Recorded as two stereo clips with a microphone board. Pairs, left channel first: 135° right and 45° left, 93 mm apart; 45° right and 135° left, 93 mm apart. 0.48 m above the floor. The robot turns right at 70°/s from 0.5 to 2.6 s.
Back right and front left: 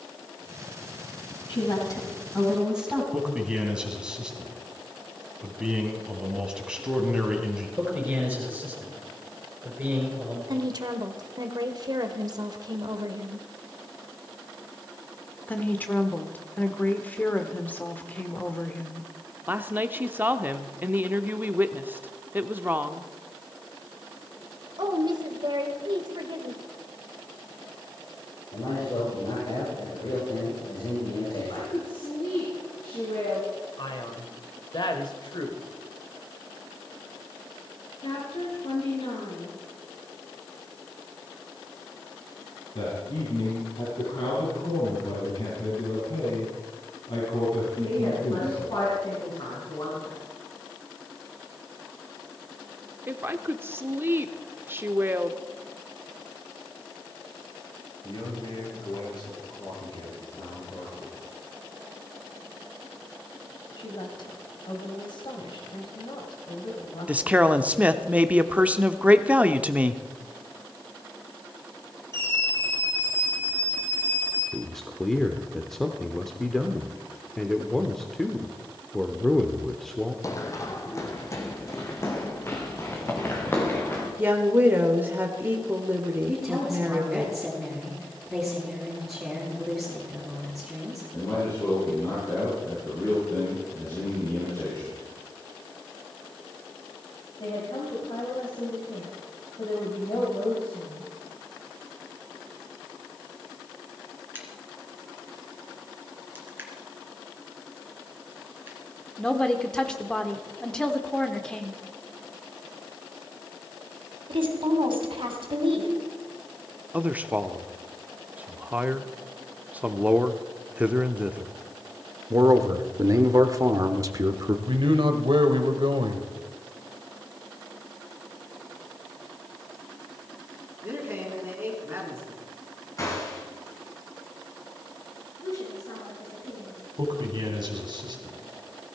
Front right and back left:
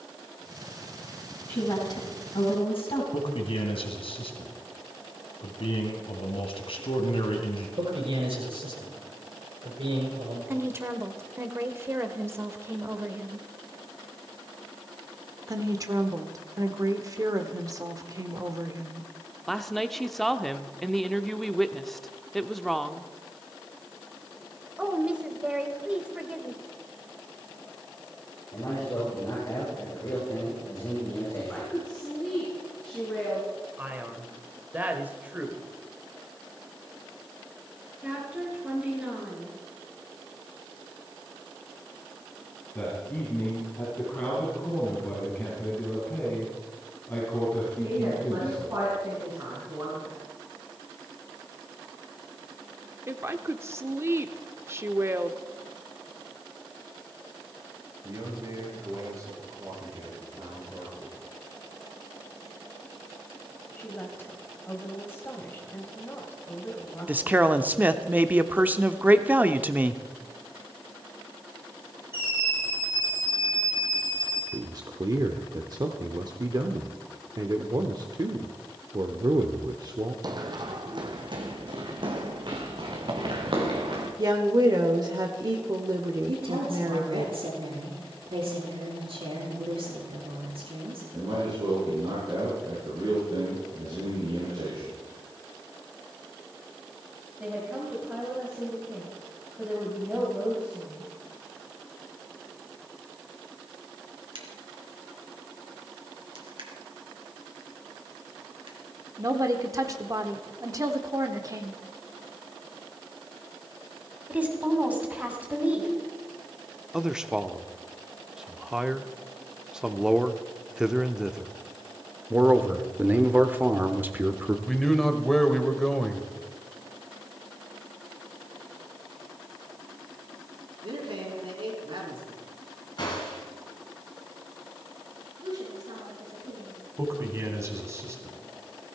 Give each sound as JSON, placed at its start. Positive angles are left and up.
{"t": 1.5, "sound": "a woman speaking", "azimuth_deg": -115, "distance_m": 4.5}
{"t": 3.1, "sound": "a man speaking", "azimuth_deg": -35, "distance_m": 3.0}
{"t": 7.8, "sound": "a man speaking", "azimuth_deg": 120, "distance_m": 6.0}
{"t": 10.5, "sound": "a woman speaking", "azimuth_deg": 75, "distance_m": 1.5}
{"t": 15.5, "sound": "a woman speaking", "azimuth_deg": 160, "distance_m": 1.2}
{"t": 19.5, "sound": "a woman speaking", "azimuth_deg": 40, "distance_m": 0.7}
{"t": 24.8, "sound": "a woman speaking", "azimuth_deg": 60, "distance_m": 1.7}
{"t": 28.5, "sound": "a man speaking", "azimuth_deg": -95, "distance_m": 8.0}
{"t": 31.3, "sound": "a woman speaking", "azimuth_deg": -125, "distance_m": 5.0}
{"t": 33.8, "sound": "a man speaking", "azimuth_deg": -155, "distance_m": 1.8}
{"t": 38.0, "sound": "a woman speaking", "azimuth_deg": -150, "distance_m": 7.5}
{"t": 42.8, "sound": "a man speaking", "azimuth_deg": -115, "distance_m": 5.0}
{"t": 47.8, "sound": "a woman speaking", "azimuth_deg": -170, "distance_m": 5.5}
{"t": 53.1, "sound": "a woman speaking", "azimuth_deg": 90, "distance_m": 0.8}
{"t": 58.0, "sound": "a man speaking", "azimuth_deg": -175, "distance_m": 6.5}
{"t": 63.8, "sound": "a woman speaking", "azimuth_deg": -110, "distance_m": 3.0}
{"t": 67.1, "sound": "a man speaking", "azimuth_deg": 95, "distance_m": 0.7}
{"t": 72.1, "sound": "a scream", "azimuth_deg": -80, "distance_m": 5.0}
{"t": 74.5, "sound": "a man speaking", "azimuth_deg": 140, "distance_m": 1.0}
{"t": 80.2, "sound": "running footsteps", "azimuth_deg": 175, "distance_m": 1.2}
{"t": 84.2, "sound": "a woman speaking", "azimuth_deg": 105, "distance_m": 1.4}
{"t": 86.3, "sound": "a woman speaking", "azimuth_deg": 135, "distance_m": 8.5}
{"t": 91.1, "sound": "a man speaking", "azimuth_deg": 175, "distance_m": 7.5}
{"t": 97.4, "sound": "a woman speaking", "azimuth_deg": -155, "distance_m": 3.0}
{"t": 104.3, "sound": "a crack", "azimuth_deg": 115, "distance_m": 2.5}
{"t": 109.2, "sound": "a woman speaking", "azimuth_deg": 150, "distance_m": 1.4}
{"t": 114.3, "sound": "a woman speaking", "azimuth_deg": 60, "distance_m": 3.0}
{"t": 116.9, "sound": "a man speaking", "azimuth_deg": 65, "distance_m": 0.7}
{"t": 122.3, "sound": "a man speaking", "azimuth_deg": 75, "distance_m": 1.1}
{"t": 124.7, "sound": "a man speaking", "azimuth_deg": 40, "distance_m": 1.7}
{"t": 130.8, "sound": "a man speaking", "azimuth_deg": 115, "distance_m": 4.5}
{"t": 133.0, "sound": "a gunshot", "azimuth_deg": -80, "distance_m": 3.0}
{"t": 135.4, "sound": "a woman speaking", "azimuth_deg": 175, "distance_m": 9.0}
{"t": 137.0, "sound": "a man speaking", "azimuth_deg": 75, "distance_m": 3.0}